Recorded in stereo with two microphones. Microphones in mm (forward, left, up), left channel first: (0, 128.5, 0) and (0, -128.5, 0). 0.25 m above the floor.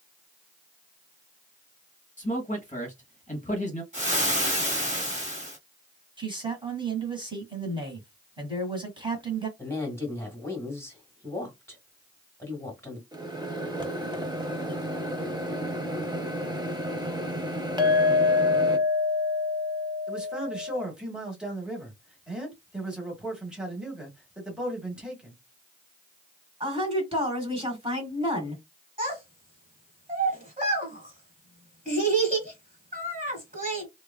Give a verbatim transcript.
Smoke went first and put his nose... She sat on the end of a seat in the nave, and there was a captain... Gu the man didn't have wings. He walked. But he walked on the... It was found ashore a few miles down the river, and there was a report from Chattanooga that the boat had been taken. A hundred dollars we shall find none. Oh, that's great.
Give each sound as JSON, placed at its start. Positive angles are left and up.
{"t": 2.2, "sound": "a man speaking", "side_deg": 30, "distance_m": 1.0}
{"t": 3.9, "sound": "frying", "side_deg": -30, "distance_m": 1.5}
{"t": 6.2, "sound": "a man speaking", "side_deg": -20, "distance_m": 1.3}
{"t": 9.6, "sound": "a woman speaking", "side_deg": 10, "distance_m": 1.4}
{"t": 13.1, "sound": "a microwave", "side_deg": -20, "distance_m": 0.7}
{"t": 17.8, "sound": "a clink", "side_deg": -20, "distance_m": 0.6}
{"t": 20.1, "sound": "a man speaking", "side_deg": -5, "distance_m": 1.3}
{"t": 26.6, "sound": "a woman speaking", "side_deg": -25, "distance_m": 1.8}
{"t": 29.0, "sound": "a child speaking", "side_deg": -35, "distance_m": 1.6}